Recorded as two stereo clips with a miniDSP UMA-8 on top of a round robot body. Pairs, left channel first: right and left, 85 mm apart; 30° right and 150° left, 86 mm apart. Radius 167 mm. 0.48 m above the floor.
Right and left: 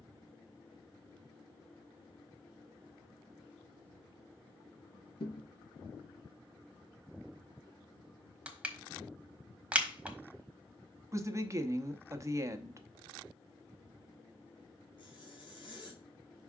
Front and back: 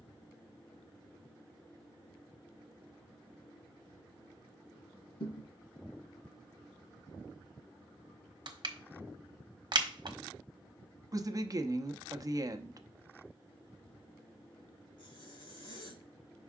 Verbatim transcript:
Was the beginning of the end.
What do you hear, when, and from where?
5.2 s a thud: 55° right, 2.5 m
8.5 s crushing: 165° left, 1.4 m
11.1 s a woman speaking: 130° left, 1.1 m
15.0 s a zipper: 60° right, 2.5 m